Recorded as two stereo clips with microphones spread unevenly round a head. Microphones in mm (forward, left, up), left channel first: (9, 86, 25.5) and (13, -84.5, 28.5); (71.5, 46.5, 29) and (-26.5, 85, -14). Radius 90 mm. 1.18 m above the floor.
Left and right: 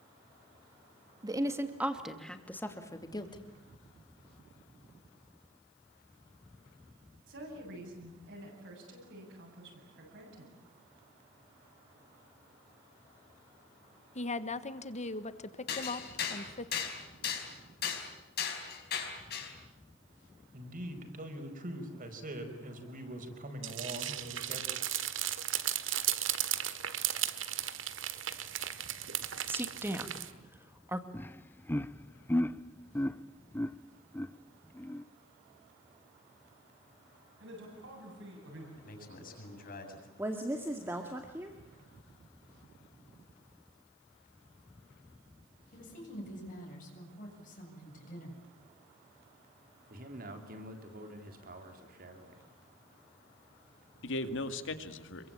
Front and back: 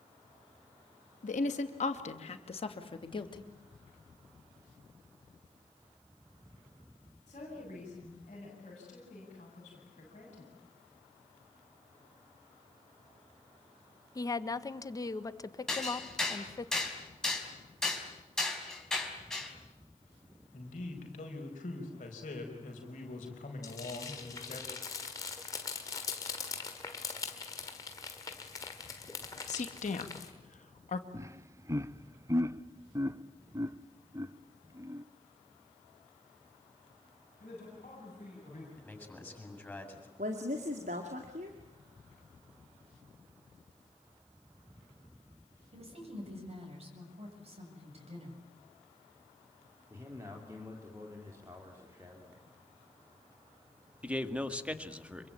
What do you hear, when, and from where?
1.2 s a woman speaking: 20° right, 2.5 m; by 3.4 s 30° left, 3 m
7.3 s a woman speaking: 75° right, 8 m
14.2 s a woman speaking: 45° left, 1.6 m
15.7 s hammering: 60° left, 5 m
20.5 s a man speaking: 45° right, 5 m
23.6 s frying: 80° right, 1.6 m
29.5 s a woman speaking: 10° right, 2 m
31.1 s laughter: 165° left, 0.7 m
37.4 s a man speaking: 70° right, 7.5 m
38.8 s a man speaking: 50° left, 7.5 m
40.2 s a woman speaking: 165° right, 2 m
45.7 s a woman speaking: 140° left, 8.5 m
49.9 s a man speaking: 130° right, 4 m
54.0 s a man speaking: 80° left, 2 m